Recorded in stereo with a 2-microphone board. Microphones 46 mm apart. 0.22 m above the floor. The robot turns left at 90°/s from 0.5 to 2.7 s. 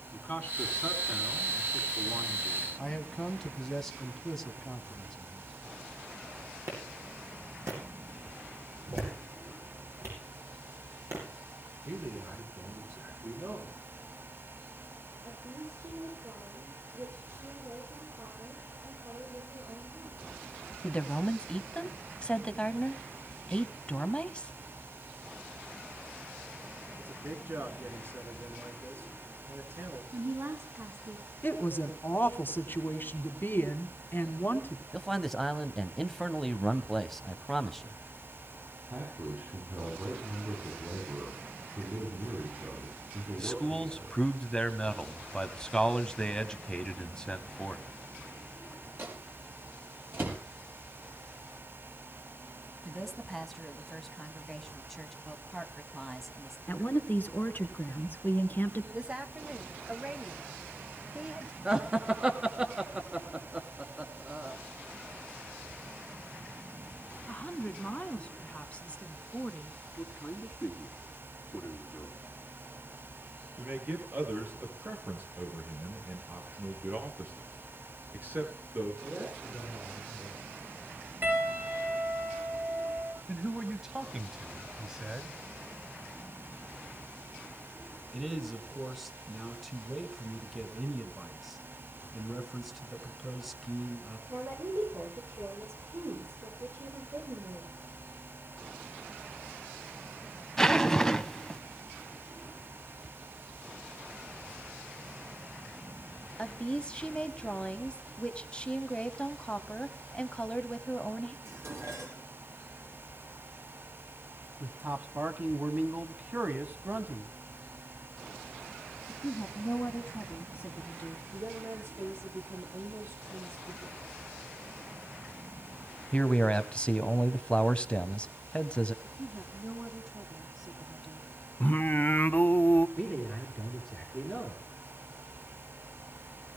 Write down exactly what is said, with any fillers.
Ukashka sat down and took the wine bowl. I have come to possess implicit confidence in him. Really, I don't exactly know. A bee sting was gone, which she laid on fire and covered with her own hands. Did the Romans eat them? Said the gardener. Ate dormice? It's a big job getting settled in like this. When he last passed it. It was an awful situation to be in, and one to... You'll find this island an infernally run place, I promise you. Factories compel great numbers of laborers to live near each other. Schools proved their mettle by the scholars they educated and sent forth. To this the pastor of the First Congregational Church of Oak Park replies in this... At one of these orchard grounds, we encamped a... This afternoon, a radio. He had... A hundred miles, perhaps, instead of forty. What kind of figure? What are you doing? You may give others a preference over him in optional good offices, except those... Then who are you talking to? He said. It is, of course, now too late for me to give any advice in reference to the proposed scheme of... Now let me behold the curious keys with which you have bidden me. Of these she made drawings, which she engraved on copper and colored with her own hands. With Top's barking were mingled curious grunting. You have no other trouble, said the Duke. The young man's face had become almost transfigured. Here we are apt to see only the flower stems, heads as it... You have no other trouble, said the Duke. Really, I don't exactly know.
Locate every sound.
0.1 s a man speaking: 55° left, 3.5 m; by 2.7 s 145° right, 3.5 m
2.8 s a man speaking: 10° left (ahead or behind), 2.0 m
6.7 s a clap: 70° right (ahead or behind), 8 m
11.8 s a man speaking: 65° right (ahead or behind), 7 m
15.2 s a woman speaking: 80° right, 9 m
20.8 s a woman speaking: 20° left (ahead or behind), 1.0 m
27.0 s a man speaking: 55° right (ahead or behind), 3.5 m
30.1 s a woman speaking: 60° right (ahead or behind), 3.5 m
31.4 s a woman speaking: 45° left (ahead or behind), 2 m
34.9 s a man speaking: 5° left (ahead or behind), 1.0 m
38.9 s a man speaking: 40° right (ahead or behind), 7.5 m
43.4 s a man speaking: 15° left (ahead or behind), 1.3 m
49.0 s a microwave: 55° right (ahead or behind), 5.5 m
52.9 s a woman speaking: centre (ahead or behind), 1.8 m
56.7 s a woman speaking: 40° left (ahead or behind), 2.5 m
58.9 s a woman speaking: 20° right (ahead or behind), 1.4 m
61.6 s laughter: 25° right (ahead or behind), 2.5 m
67.3 s a woman speaking: 30° left (ahead or behind), 2.0 m
70.0 s a man speaking: 50° left (ahead or behind), 3 m
73.6 s a man speaking: 40° right (ahead or behind), 4.5 m
79.0 s a man speaking: 40° right (ahead or behind), 7 m
81.2 s a piano: 55° right (ahead or behind), 8.5 m
83.3 s a man speaking: 10° right (ahead or behind), 1.0 m
88.1 s a man speaking: 5° right (ahead or behind), 2.5 m
94.3 s a woman speaking: 65° right (ahead or behind), 9.5 m
100.6 s a zipper: 5° left (ahead or behind), 1.1 m
106.4 s a woman speaking: 20° left (ahead or behind), 1.1 m
111.5 s dishes clattering: 70° right (ahead or behind), 5 m
114.6 s a man speaking: 35° right (ahead or behind), 1.5 m
119.1 s a woman speaking: 50° left (ahead or behind), 1.8 m
121.3 s a woman speaking: 50° right (ahead or behind), 6.5 m
126.1 s a man speaking: 25° left (ahead or behind), 1.0 m
129.0 s a woman speaking: 10° right (ahead or behind), 2 m
131.6 s singing: 40° left (ahead or behind), 0.5 m
133.0 s a man speaking: 5° left (ahead or behind), 4 m